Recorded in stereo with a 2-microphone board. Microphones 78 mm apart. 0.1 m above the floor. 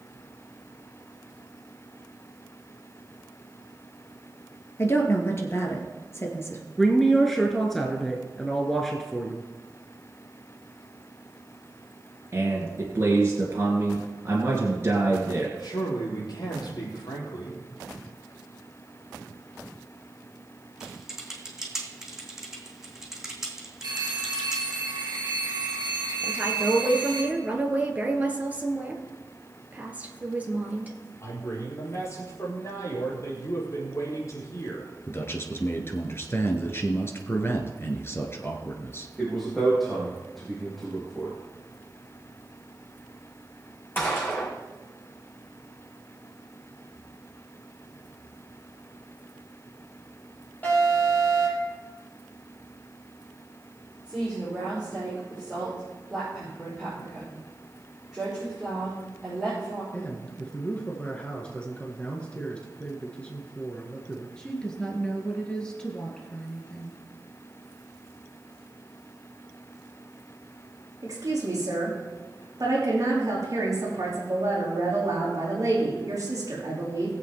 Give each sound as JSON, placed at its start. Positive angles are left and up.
{"t": 4.8, "sound": "a woman speaking", "side_deg": 35, "distance_m": 2.5}
{"t": 6.8, "sound": "a woman speaking", "side_deg": 5, "distance_m": 1.1}
{"t": 12.3, "sound": "a man speaking", "side_deg": -35, "distance_m": 2.0}
{"t": 15.6, "sound": "a man speaking", "side_deg": 65, "distance_m": 4.5}
{"t": 20.8, "sound": "typing on a keyboard", "side_deg": -5, "distance_m": 1.9}
{"t": 23.8, "sound": "a phone ringing", "side_deg": -60, "distance_m": 3.0}
{"t": 26.2, "sound": "a woman speaking", "side_deg": -20, "distance_m": 1.8}
{"t": 31.2, "sound": "a man speaking", "side_deg": 40, "distance_m": 4.5}
{"t": 35.1, "sound": "a man speaking", "side_deg": 35, "distance_m": 1.3}
{"t": 39.2, "sound": "a man speaking", "side_deg": 0, "distance_m": 4.0}
{"t": 44.0, "sound": "a gunshot", "side_deg": 25, "distance_m": 2.5}
{"t": 50.6, "sound": "an alarm", "side_deg": 25, "distance_m": 5.0}
{"t": 54.0, "sound": "a woman speaking", "side_deg": -10, "distance_m": 6.0}
{"t": 59.9, "sound": "a man speaking", "side_deg": 15, "distance_m": 1.8}
{"t": 64.4, "sound": "a woman speaking", "side_deg": 10, "distance_m": 2.0}
{"t": 71.0, "sound": "a woman speaking", "side_deg": -50, "distance_m": 5.0}